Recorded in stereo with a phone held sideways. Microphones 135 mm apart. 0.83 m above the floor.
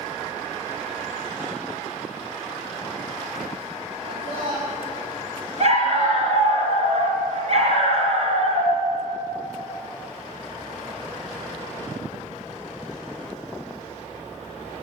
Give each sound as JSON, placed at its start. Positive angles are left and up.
{"t": 4.0, "sound": "a man speaking", "side_deg": -45, "distance_m": 2.0}
{"t": 5.6, "sound": "a dog barking", "side_deg": -50, "distance_m": 2.5}